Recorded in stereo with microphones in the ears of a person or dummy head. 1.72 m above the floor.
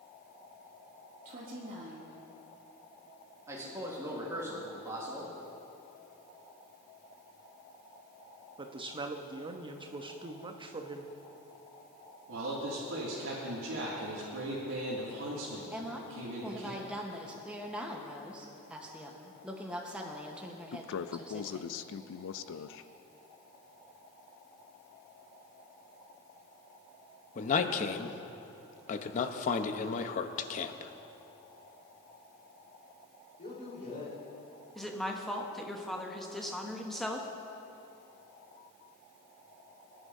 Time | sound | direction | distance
1.2 | a woman speaking | 50° right (ahead or behind) | 1.7 m
3.5 | a man speaking | 15° right (ahead or behind) | 1.4 m
8.6 | a woman speaking | 25° right (ahead or behind) | 0.7 m
12.3 | a man speaking | 75° right (ahead or behind) | 2 m
15.7 | a woman speaking | 5° right (ahead or behind) | 1.0 m
20.7 | a man speaking | 75° left (ahead or behind) | 0.5 m
27.4 | a man speaking | 40° left (ahead or behind) | 0.8 m
33.4 | a man speaking | 45° left (ahead or behind) | 3.5 m
34.8 | a woman speaking | 5° left (ahead or behind) | 1.0 m